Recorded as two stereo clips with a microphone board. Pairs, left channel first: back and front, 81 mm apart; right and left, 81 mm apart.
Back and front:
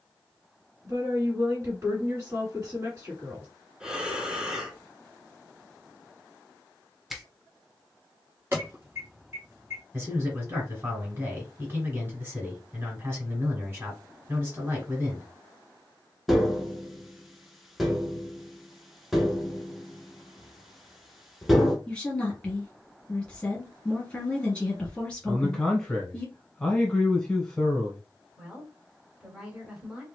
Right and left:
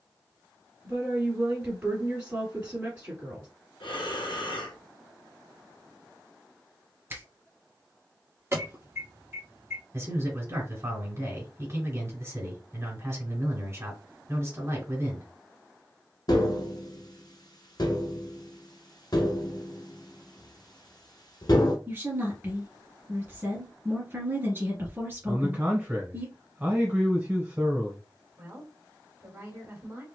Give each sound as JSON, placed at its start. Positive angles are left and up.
{"t": 0.8, "sound": "a woman speaking", "azimuth_deg": 40, "distance_m": 1.7}
{"t": 3.8, "sound": "breathing", "azimuth_deg": -80, "distance_m": 0.8}
{"t": 7.1, "sound": "a finger snap", "azimuth_deg": 85, "distance_m": 0.9}
{"t": 8.5, "sound": "an alarm", "azimuth_deg": 45, "distance_m": 1.6}
{"t": 9.9, "sound": "a man speaking", "azimuth_deg": 50, "distance_m": 2.5}
{"t": 16.3, "sound": "tapping", "azimuth_deg": -85, "distance_m": 0.9}
{"t": 21.9, "sound": "a woman speaking", "azimuth_deg": 115, "distance_m": 1.8}
{"t": 25.3, "sound": "a man speaking", "azimuth_deg": 115, "distance_m": 1.1}
{"t": 28.4, "sound": "a woman speaking", "azimuth_deg": 70, "distance_m": 2.0}